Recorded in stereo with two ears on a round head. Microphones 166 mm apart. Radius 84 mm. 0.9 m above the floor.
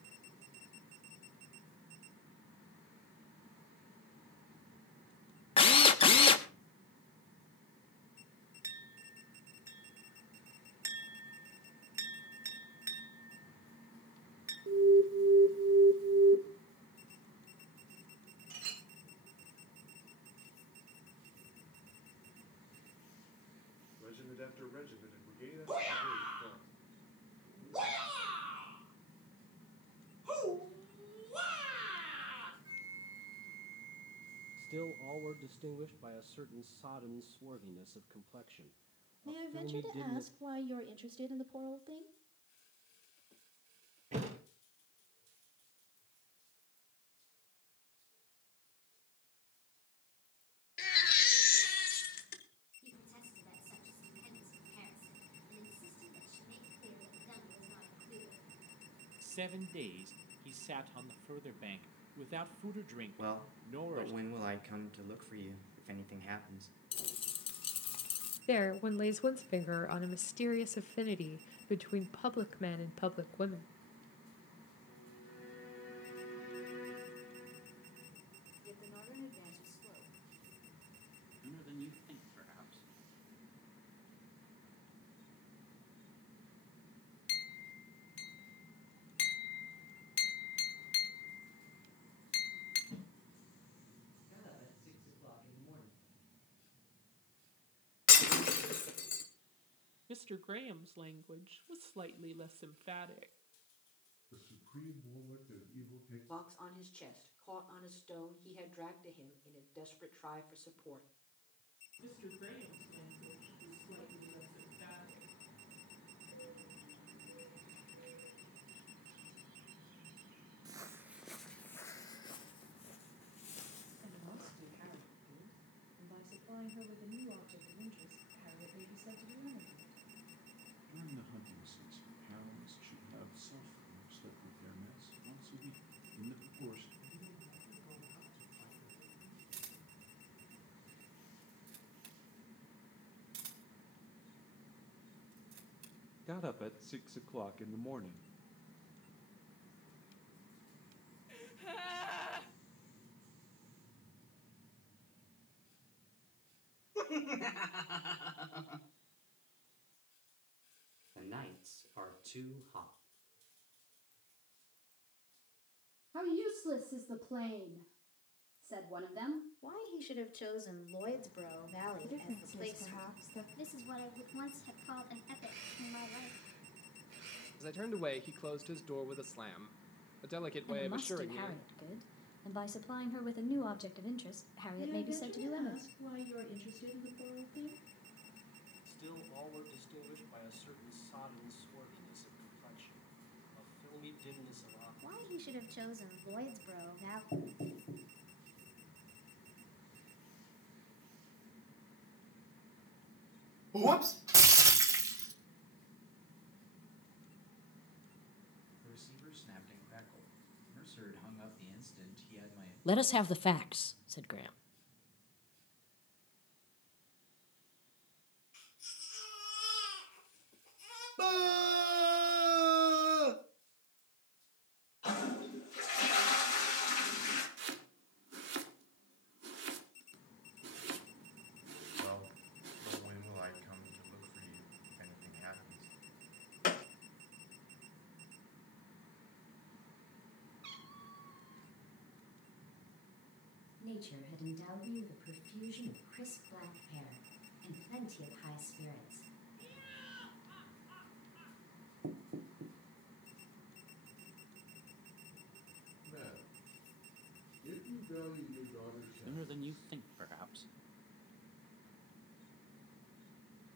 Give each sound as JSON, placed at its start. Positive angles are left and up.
{"t": 5.6, "sound": "a drill", "side_deg": 30, "distance_m": 0.9}
{"t": 8.6, "sound": "a clink", "side_deg": -15, "distance_m": 1.1}
{"t": 14.7, "sound": "an alarm", "side_deg": -65, "distance_m": 1.0}
{"t": 18.5, "sound": "a clink", "side_deg": -85, "distance_m": 3.5}
{"t": 24.0, "sound": "a man speaking", "side_deg": 10, "distance_m": 3.5}
{"t": 25.7, "sound": "a shout", "side_deg": -5, "distance_m": 8.0}
{"t": 32.6, "sound": "a flute", "side_deg": -20, "distance_m": 1.9}
{"t": 34.6, "sound": "a man speaking", "side_deg": -30, "distance_m": 0.6}
{"t": 39.2, "sound": "a woman speaking", "side_deg": -30, "distance_m": 1.9}
{"t": 44.1, "sound": "a thud", "side_deg": -40, "distance_m": 1.9}
{"t": 50.8, "sound": "a baby crying", "side_deg": 45, "distance_m": 1.2}
{"t": 52.8, "sound": "a woman speaking", "side_deg": 10, "distance_m": 6.5}
{"t": 59.2, "sound": "a man speaking", "side_deg": -40, "distance_m": 0.8}
{"t": 63.2, "sound": "a man speaking", "side_deg": -55, "distance_m": 1.9}
{"t": 66.9, "sound": "a dropped coin", "side_deg": 30, "distance_m": 0.5}
{"t": 68.5, "sound": "a woman speaking", "side_deg": 40, "distance_m": 0.6}
{"t": 74.9, "sound": "a violin", "side_deg": 35, "distance_m": 8.0}
{"t": 78.6, "sound": "a woman speaking", "side_deg": 15, "distance_m": 2.5}
{"t": 81.4, "sound": "a man speaking", "side_deg": -10, "distance_m": 1.9}
{"t": 87.3, "sound": "a clink", "side_deg": 60, "distance_m": 1.9}
{"t": 92.9, "sound": "a whoosh", "side_deg": -10, "distance_m": 7.5}
{"t": 94.3, "sound": "a man speaking", "side_deg": 30, "distance_m": 9.0}
{"t": 98.1, "sound": "breaking glass", "side_deg": 50, "distance_m": 2.5}
{"t": 100.1, "sound": "a woman speaking", "side_deg": -30, "distance_m": 0.8}
{"t": 104.3, "sound": "a man speaking", "side_deg": 40, "distance_m": 7.0}
{"t": 106.3, "sound": "a woman speaking", "side_deg": 5, "distance_m": 3.0}
{"t": 112.0, "sound": "a woman speaking", "side_deg": 40, "distance_m": 9.0}
{"t": 116.3, "sound": "a bird", "side_deg": -45, "distance_m": 1.1}
{"t": 120.7, "sound": "footsteps", "side_deg": -20, "distance_m": 0.9}
{"t": 124.0, "sound": "a woman speaking", "side_deg": -35, "distance_m": 5.0}
{"t": 130.9, "sound": "a man speaking", "side_deg": -55, "distance_m": 1.7}
{"t": 137.0, "sound": "a man speaking", "side_deg": 20, "distance_m": 6.5}
{"t": 139.5, "sound": "a camera shutter", "side_deg": -70, "distance_m": 4.0}
{"t": 146.3, "sound": "a man speaking", "side_deg": 0, "distance_m": 0.6}
{"t": 151.3, "sound": "a gasp", "side_deg": 5, "distance_m": 1.5}
{"t": 156.9, "sound": "laughter", "side_deg": 15, "distance_m": 3.0}
{"t": 161.2, "sound": "a man speaking", "side_deg": -35, "distance_m": 3.0}
{"t": 166.1, "sound": "a woman speaking", "side_deg": -25, "distance_m": 1.9}
{"t": 169.6, "sound": "a woman speaking", "side_deg": 45, "distance_m": 1.9}
{"t": 172.0, "sound": "a woman speaking", "side_deg": 35, "distance_m": 1.4}
{"t": 173.6, "sound": "a woman speaking", "side_deg": 65, "distance_m": 2.0}
{"t": 175.4, "sound": "a blender", "side_deg": -55, "distance_m": 3.5}
{"t": 177.6, "sound": "a man speaking", "side_deg": 5, "distance_m": 0.5}
{"t": 180.7, "sound": "a woman speaking", "side_deg": 20, "distance_m": 1.3}
{"t": 184.8, "sound": "a woman speaking", "side_deg": 50, "distance_m": 7.0}
{"t": 188.9, "sound": "a man speaking", "side_deg": 35, "distance_m": 3.0}
{"t": 195.0, "sound": "a woman speaking", "side_deg": -50, "distance_m": 1.3}
{"t": 197.3, "sound": "knocking", "side_deg": 40, "distance_m": 3.5}
{"t": 203.7, "sound": "breaking glass", "side_deg": -15, "distance_m": 1.8}
{"t": 208.8, "sound": "a man speaking", "side_deg": 5, "distance_m": 4.5}
{"t": 212.8, "sound": "a man speaking", "side_deg": 30, "distance_m": 0.6}
{"t": 218.5, "sound": "a baby crying", "side_deg": 40, "distance_m": 7.5}
{"t": 221.2, "sound": "a scream", "side_deg": -50, "distance_m": 1.2}
{"t": 225.0, "sound": "a toilet flushing", "side_deg": 45, "distance_m": 3.5}
{"t": 227.6, "sound": "chopping", "side_deg": -60, "distance_m": 1.7}
{"t": 232.0, "sound": "a man speaking", "side_deg": -85, "distance_m": 5.0}
{"t": 236.6, "sound": "a gunshot", "side_deg": 40, "distance_m": 0.6}
{"t": 240.6, "sound": "a cat meowing", "side_deg": -75, "distance_m": 5.5}
{"t": 243.8, "sound": "a woman speaking", "side_deg": 55, "distance_m": 5.5}
{"t": 249.6, "sound": "laughter", "side_deg": -5, "distance_m": 8.0}
{"t": 252.0, "sound": "knocking", "side_deg": -65, "distance_m": 0.7}
{"t": 256.1, "sound": "a man speaking", "side_deg": 20, "distance_m": 9.0}
{"t": 259.3, "sound": "a man speaking", "side_deg": -25, "distance_m": 0.6}